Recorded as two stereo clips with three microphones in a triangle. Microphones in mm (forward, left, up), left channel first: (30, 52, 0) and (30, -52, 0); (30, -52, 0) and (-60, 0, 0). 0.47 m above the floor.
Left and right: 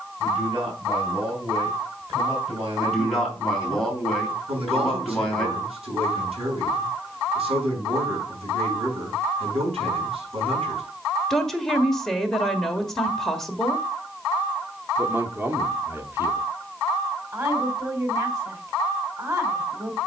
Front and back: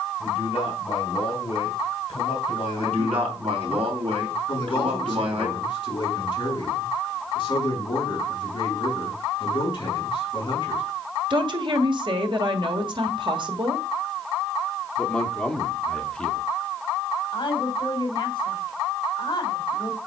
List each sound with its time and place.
0.2 s a man speaking: 60° right, 3 m
2.8 s a man speaking: 175° left, 3 m
4.5 s a man speaking: 75° right, 5 m
11.3 s a woman speaking: 175° left, 1.3 m
15.0 s a man speaking: 110° right, 1.1 m
17.3 s a woman speaking: 40° right, 1.8 m